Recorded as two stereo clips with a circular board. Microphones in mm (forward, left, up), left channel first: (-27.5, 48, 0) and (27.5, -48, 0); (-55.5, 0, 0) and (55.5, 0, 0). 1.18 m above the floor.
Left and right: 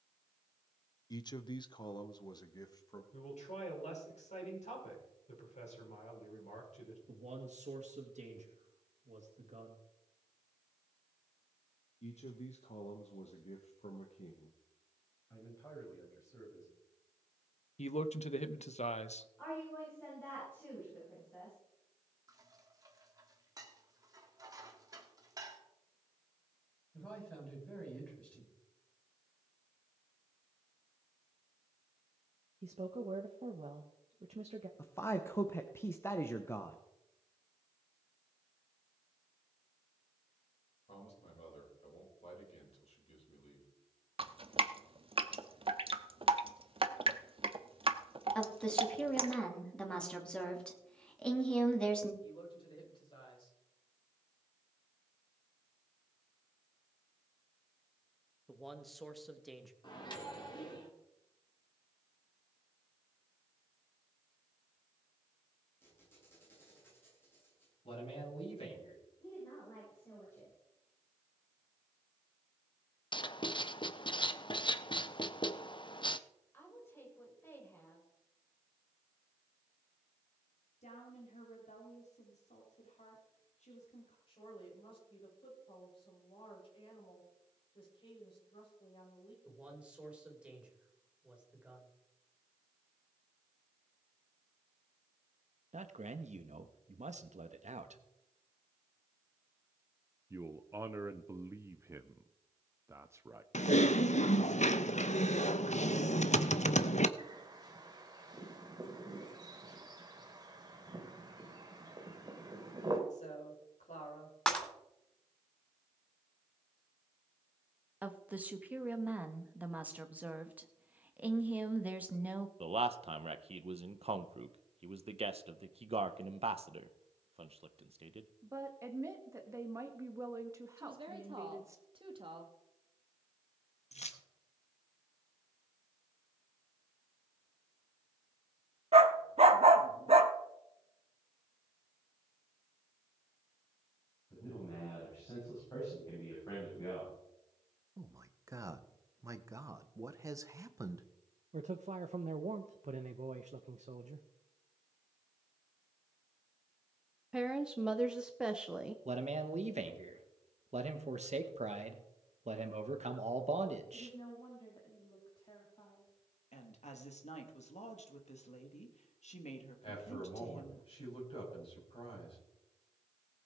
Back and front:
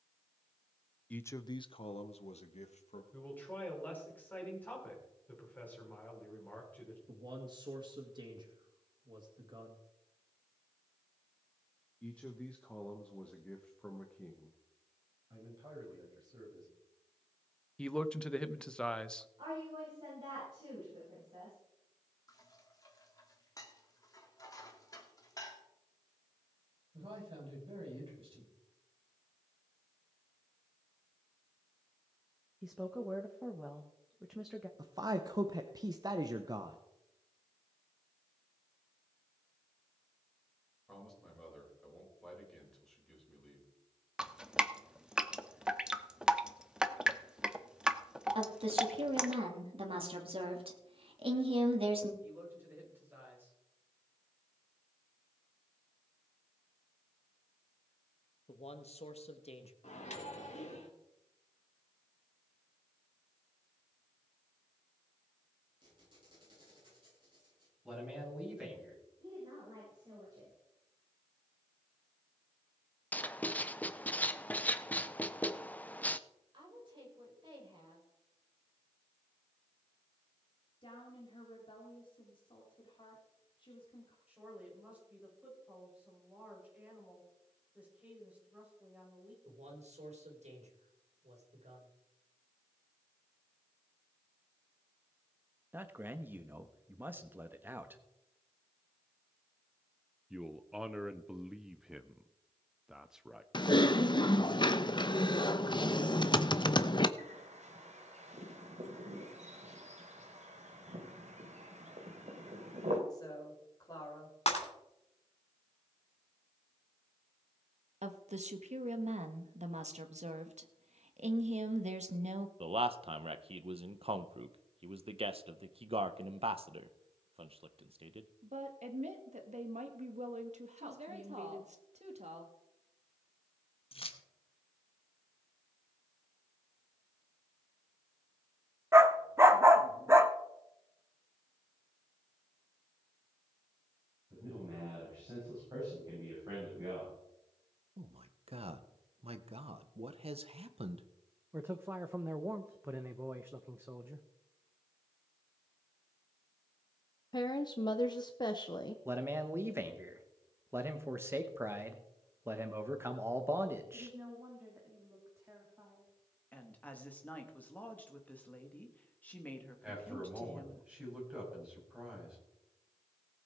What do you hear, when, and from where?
1.1 s a man speaking: 110° left, 0.6 m; by 3.0 s 175° left, 1.8 m
3.1 s a man speaking: 105° left, 5 m
7.1 s a man speaking: 50° right, 2 m
12.0 s a man speaking: 100° left, 1.1 m
15.3 s a man speaking: 55° left, 6 m
17.8 s a man speaking: 100° left, 0.7 m
19.4 s a woman speaking: 50° left, 6 m
22.3 s dishes clattering: 120° right, 1.8 m
26.9 s a man speaking: 40° left, 9 m
32.6 s a woman speaking: 85° right, 1.2 m
34.8 s a man speaking: 55° left, 0.8 m
40.9 s a man speaking: 95° left, 6.5 m
44.2 s dripping: 80° right, 0.8 m
48.4 s a woman speaking: 40° left, 3 m
52.2 s a man speaking: 75° left, 6.5 m
58.5 s a man speaking: 150° right, 1.4 m
59.8 s a microwave: 170° left, 2 m
65.8 s a squeak: 50° left, 9.5 m
67.8 s a man speaking: 80° left, 8 m
69.2 s a woman speaking: 55° left, 6.5 m
73.1 s writing: 110° left, 0.6 m
76.5 s a woman speaking: 50° left, 6 m
80.8 s a woman speaking: 135° left, 3 m
84.3 s a woman speaking: 80° left, 7.5 m
89.5 s a man speaking: 20° left, 4 m
95.7 s a man speaking: 70° right, 1.1 m
100.3 s a man speaking: 75° right, 0.6 m
103.5 s typing on a keyboard: 130° left, 0.6 m
107.2 s a bird: 5° right, 2.5 m
113.1 s a woman speaking: 125° left, 5 m
114.5 s breaking glass: 160° right, 3 m
118.0 s a woman speaking: 15° left, 1.4 m
122.6 s a man speaking: 30° right, 0.9 m
128.4 s a woman speaking: 5° left, 1.9 m
130.8 s a woman speaking: 15° right, 2.5 m
133.9 s keys jangling: 145° left, 1.1 m
138.9 s a dog barking: 65° right, 1.0 m
144.3 s a man speaking: 60° left, 7.5 m
148.0 s a man speaking: straight ahead, 1.0 m
151.5 s a man speaking: 70° right, 0.7 m
157.3 s a woman speaking: 140° right, 0.8 m
159.1 s a man speaking: 65° right, 1.5 m
163.9 s a woman speaking: 70° left, 3 m
166.5 s a woman speaking: 105° left, 2 m
169.8 s a man speaking: 80° left, 7.5 m